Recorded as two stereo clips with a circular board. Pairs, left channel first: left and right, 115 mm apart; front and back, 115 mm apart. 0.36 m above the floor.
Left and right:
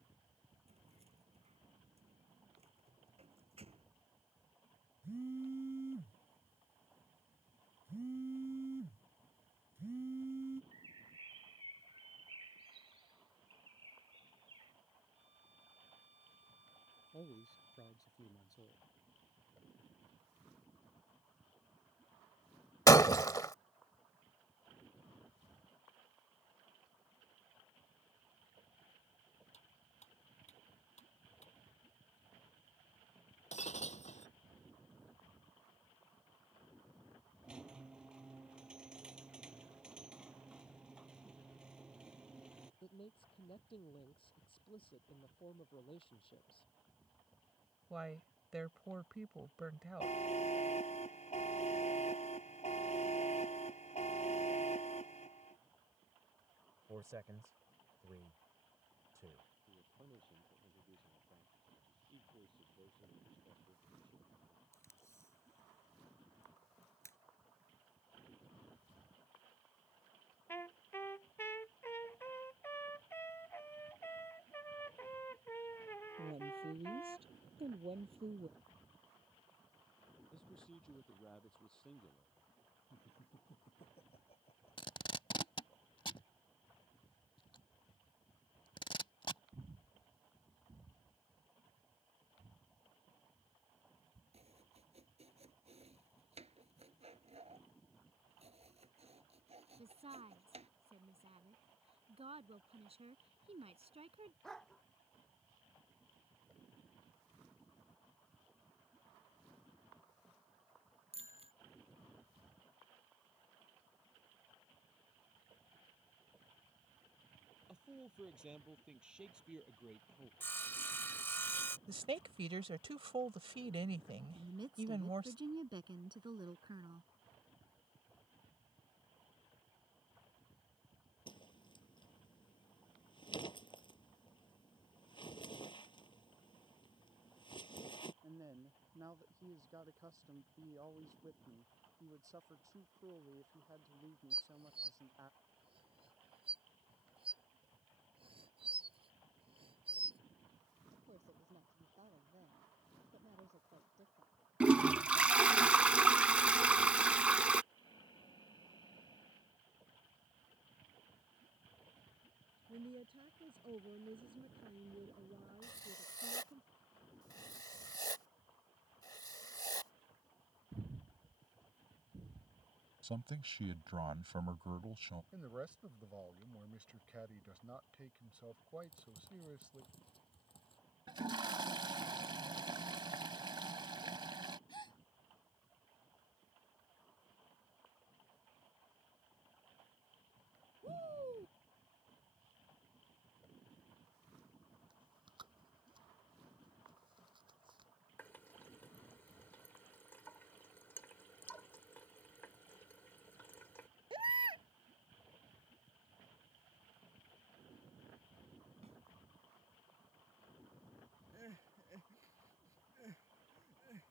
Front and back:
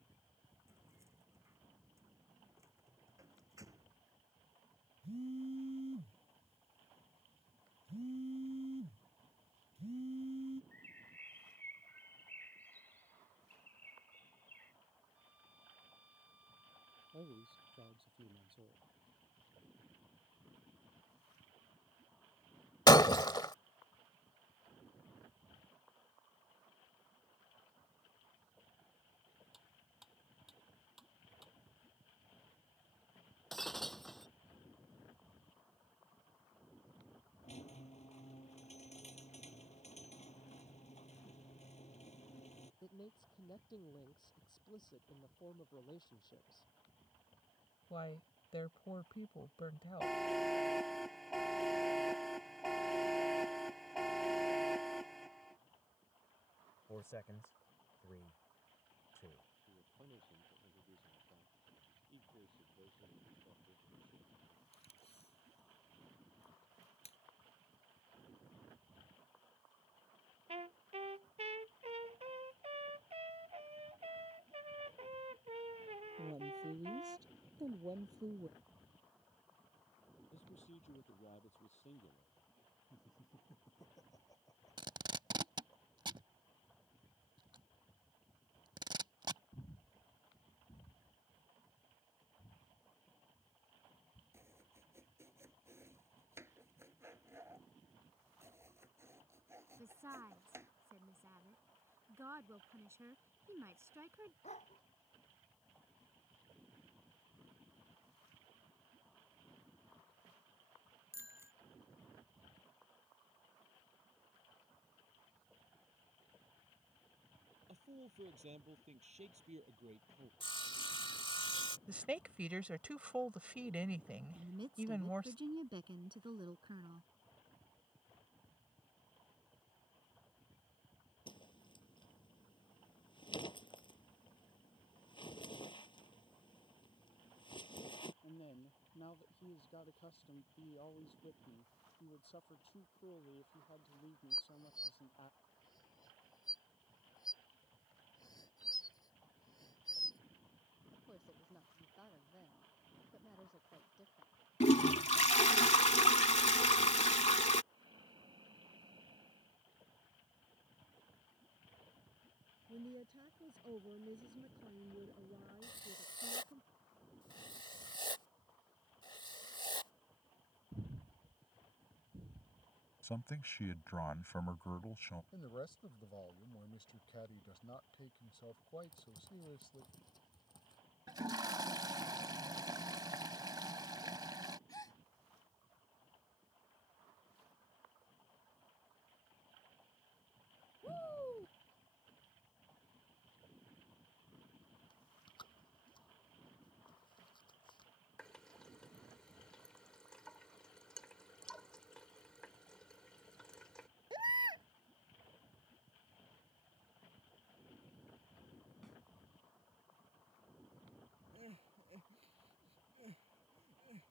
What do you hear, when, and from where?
0.7 s keys jangling: 115° right; by 4.1 s 120° right
5.0 s a phone buzzing: 160° right
10.7 s a bird: 70° right
15.1 s a violin: 100° right
17.1 s a man speaking: 145° left
22.9 s breaking glass: 40° left
29.5 s cutlery clinking: 95° left
33.5 s breaking glass: 90° left
37.4 s a squeak: 10° right
42.8 s a man speaking: 50° left
47.9 s a woman speaking: 5° right
50.0 s a buzzer: 90° left
56.9 s a man speaking: 50° right
59.7 s a man speaking: 135° right
64.7 s tape being pulled: 25° left
70.5 s a trumpet: 160° left
76.2 s a woman speaking: 125° right
80.3 s a man speaking: 5° left
82.9 s laughter: 60° left
84.8 s tape being pulled: 130° left
89.5 s breathing: 40° right
94.3 s chopping: 115° right
99.8 s a woman speaking: 115° right
104.4 s a dog barking: 5° left
111.1 s a bicycle bell: 115° right
117.7 s a man speaking: 170° right
120.4 s sawing: 25° left
121.9 s a woman speaking: 105° right
124.3 s a woman speaking: 135° right
131.3 s a whoosh: 45° left
138.2 s a man speaking: 30° right
144.3 s dishes clattering: 55° right
150.9 s a woman speaking: 95° right
154.6 s a toilet flushing: 10° right
157.7 s breathing: 140° left
162.7 s a woman speaking: 130° right
165.6 s writing: 40° left
170.7 s breathing: 140° right
173.0 s a man speaking: 65° right
175.3 s a man speaking: 15° right
178.8 s typing on a keyboard: 55° left
181.1 s a toilet flushing: 130° right
184.7 s a gasp: 50° left
190.8 s a shout: 75° right
194.9 s chewing: 45° right
198.2 s a running tap: 65° left
204.1 s a baby crying: 130° right
208.8 s a snare drum: 85° right
211.3 s crying: 150° right